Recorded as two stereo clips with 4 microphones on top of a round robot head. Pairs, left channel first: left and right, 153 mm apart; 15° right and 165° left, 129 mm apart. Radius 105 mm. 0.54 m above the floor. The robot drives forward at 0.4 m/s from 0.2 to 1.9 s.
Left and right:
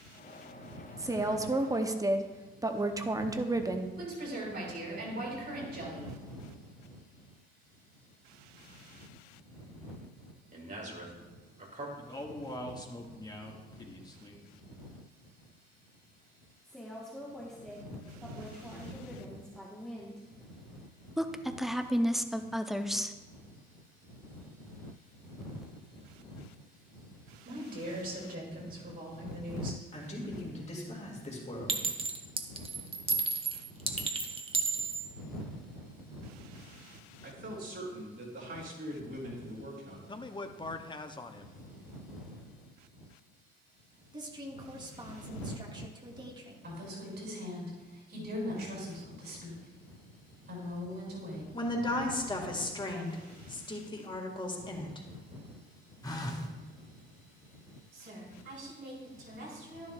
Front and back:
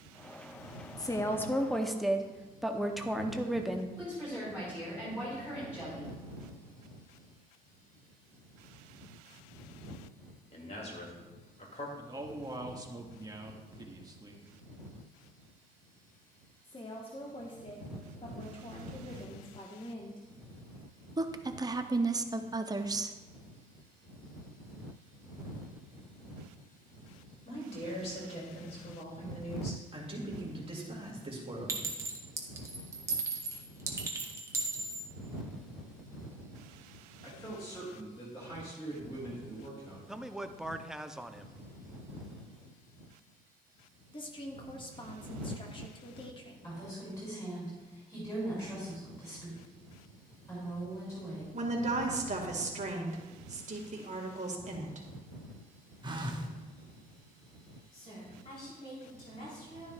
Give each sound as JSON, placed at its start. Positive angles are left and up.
{"t": 1.0, "sound": "a woman speaking", "azimuth_deg": -40, "distance_m": 0.8}
{"t": 4.0, "sound": "a woman speaking", "azimuth_deg": -90, "distance_m": 4.5}
{"t": 10.5, "sound": "a man speaking", "azimuth_deg": -50, "distance_m": 2.0}
{"t": 12.0, "sound": "a man speaking", "azimuth_deg": 135, "distance_m": 1.4}
{"t": 16.6, "sound": "a woman speaking", "azimuth_deg": 5, "distance_m": 1.1}
{"t": 21.2, "sound": "a woman speaking", "azimuth_deg": -175, "distance_m": 0.6}
{"t": 27.4, "sound": "a woman speaking", "azimuth_deg": -60, "distance_m": 2.5}
{"t": 29.9, "sound": "a man speaking", "azimuth_deg": 130, "distance_m": 2.0}
{"t": 31.7, "sound": "a clink", "azimuth_deg": -130, "distance_m": 1.0}
{"t": 37.2, "sound": "a man speaking", "azimuth_deg": -80, "distance_m": 4.0}
{"t": 40.1, "sound": "a man speaking", "azimuth_deg": 85, "distance_m": 0.7}
{"t": 44.1, "sound": "a woman speaking", "azimuth_deg": -40, "distance_m": 1.4}
{"t": 46.6, "sound": "a woman speaking", "azimuth_deg": -85, "distance_m": 5.0}
{"t": 51.5, "sound": "a woman speaking", "azimuth_deg": 150, "distance_m": 1.8}
{"t": 56.0, "sound": "a phone buzzing", "azimuth_deg": 140, "distance_m": 1.1}
{"t": 57.9, "sound": "a woman speaking", "azimuth_deg": -65, "distance_m": 4.0}